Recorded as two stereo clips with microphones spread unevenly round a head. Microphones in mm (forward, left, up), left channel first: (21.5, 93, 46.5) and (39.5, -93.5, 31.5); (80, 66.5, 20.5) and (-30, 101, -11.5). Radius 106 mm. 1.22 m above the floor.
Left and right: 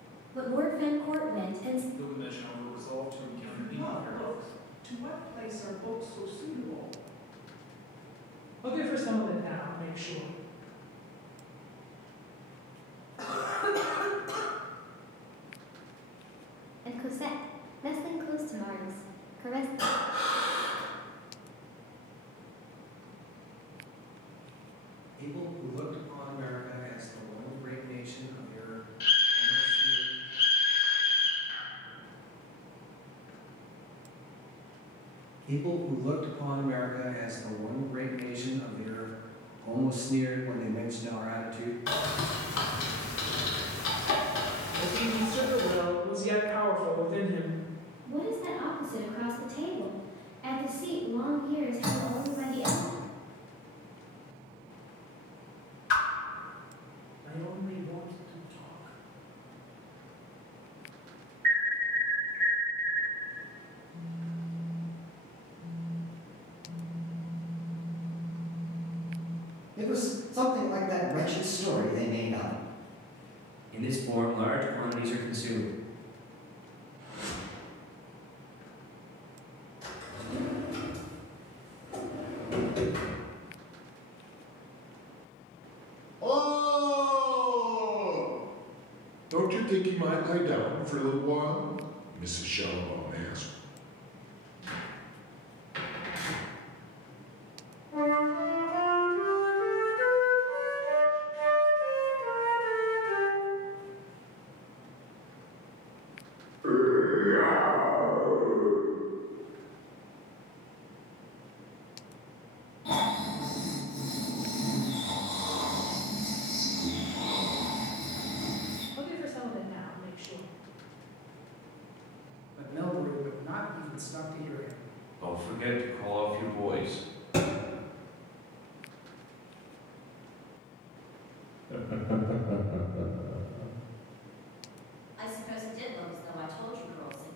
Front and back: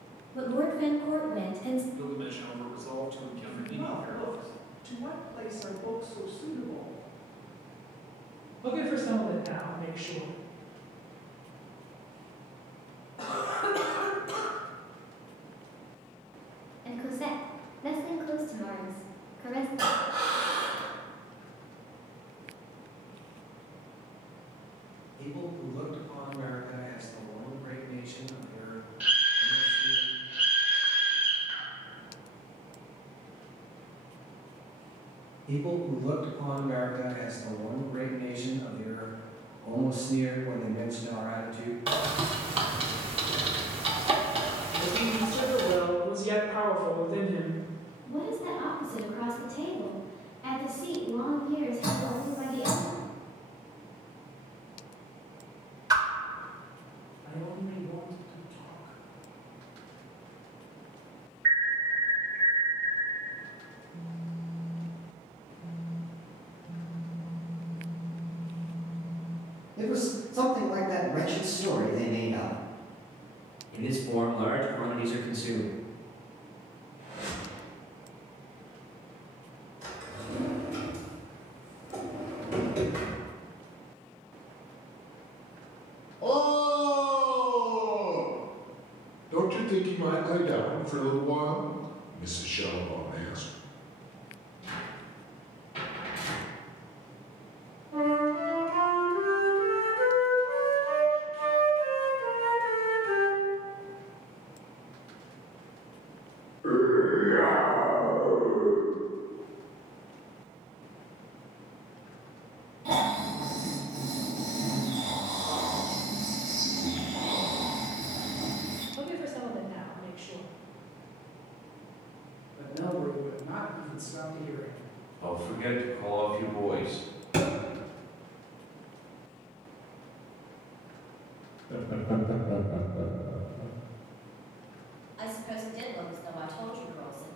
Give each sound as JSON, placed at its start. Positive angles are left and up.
{"t": 0.3, "sound": "a woman speaking", "azimuth_deg": -40, "distance_m": 1.6}
{"t": 1.9, "sound": "a man speaking", "azimuth_deg": 145, "distance_m": 0.9}
{"t": 3.4, "sound": "a woman speaking", "azimuth_deg": -85, "distance_m": 2.0}
{"t": 8.6, "sound": "a woman speaking", "azimuth_deg": -155, "distance_m": 0.9}
{"t": 13.2, "sound": "a cough", "azimuth_deg": 25, "distance_m": 0.7}
{"t": 16.9, "sound": "a woman speaking", "azimuth_deg": -140, "distance_m": 0.5}
{"t": 19.8, "sound": "breathing", "azimuth_deg": 125, "distance_m": 0.9}
{"t": 25.2, "sound": "a man speaking", "azimuth_deg": -55, "distance_m": 1.7}
{"t": 29.0, "sound": "a scream", "azimuth_deg": 100, "distance_m": 0.8}
{"t": 35.5, "sound": "a man speaking", "azimuth_deg": -140, "distance_m": 0.7}
{"t": 41.9, "sound": "a bird", "azimuth_deg": 115, "distance_m": 0.6}
{"t": 44.8, "sound": "a woman speaking", "azimuth_deg": -115, "distance_m": 1.0}
{"t": 48.0, "sound": "a woman speaking", "azimuth_deg": -90, "distance_m": 1.2}
{"t": 51.8, "sound": "dripping", "azimuth_deg": -55, "distance_m": 1.5}
{"t": 55.9, "sound": "a whoosh", "azimuth_deg": 95, "distance_m": 0.7}
{"t": 57.2, "sound": "a man speaking", "azimuth_deg": -75, "distance_m": 1.9}
{"t": 61.4, "sound": "an alarm", "azimuth_deg": -120, "distance_m": 1.5}
{"t": 63.7, "sound": "a phone buzzing", "azimuth_deg": -150, "distance_m": 1.1}
{"t": 69.8, "sound": "a man speaking", "azimuth_deg": -150, "distance_m": 0.7}
{"t": 73.7, "sound": "a man speaking", "azimuth_deg": -65, "distance_m": 0.9}
{"t": 77.0, "sound": "a whoosh", "azimuth_deg": -75, "distance_m": 1.5}
{"t": 79.8, "sound": "a drawer", "azimuth_deg": -155, "distance_m": 1.2}
{"t": 86.2, "sound": "a shout", "azimuth_deg": 15, "distance_m": 0.5}
{"t": 89.3, "sound": "a man speaking", "azimuth_deg": -45, "distance_m": 0.7}
{"t": 94.6, "sound": "a cupboard door", "azimuth_deg": -85, "distance_m": 1.0}
{"t": 97.9, "sound": "a flute", "azimuth_deg": 150, "distance_m": 1.3}
{"t": 106.6, "sound": "a scream", "azimuth_deg": -35, "distance_m": 1.8}
{"t": 112.8, "sound": "snoring", "azimuth_deg": 160, "distance_m": 0.8}
{"t": 119.0, "sound": "a woman speaking", "azimuth_deg": 175, "distance_m": 0.8}
{"t": 122.6, "sound": "a man speaking", "azimuth_deg": -60, "distance_m": 0.7}
{"t": 125.2, "sound": "a man speaking", "azimuth_deg": -30, "distance_m": 1.2}
{"t": 127.3, "sound": "a thud", "azimuth_deg": 170, "distance_m": 1.5}
{"t": 131.7, "sound": "laughter", "azimuth_deg": 25, "distance_m": 0.6}
{"t": 135.2, "sound": "a woman speaking", "azimuth_deg": -160, "distance_m": 1.4}